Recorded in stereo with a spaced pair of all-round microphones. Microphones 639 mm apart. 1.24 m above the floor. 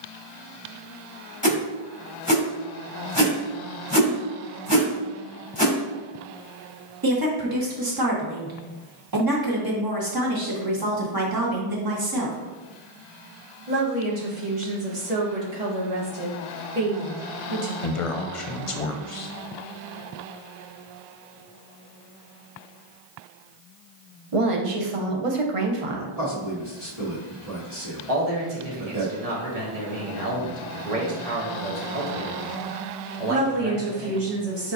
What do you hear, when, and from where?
1.4 s a whoosh: 10° left (ahead or behind), 1.4 m
7.0 s a woman speaking: 35° right (ahead or behind), 1.3 m
13.7 s a woman speaking: 80° right, 1.4 m
17.8 s a man speaking: 60° left (ahead or behind), 0.7 m
24.3 s a woman speaking: 55° right (ahead or behind), 1.0 m
26.2 s a man speaking: 50° right (ahead or behind), 1.7 m
28.1 s a man speaking: 70° right (ahead or behind), 1.6 m
33.3 s a woman speaking: 40° right (ahead or behind), 1.7 m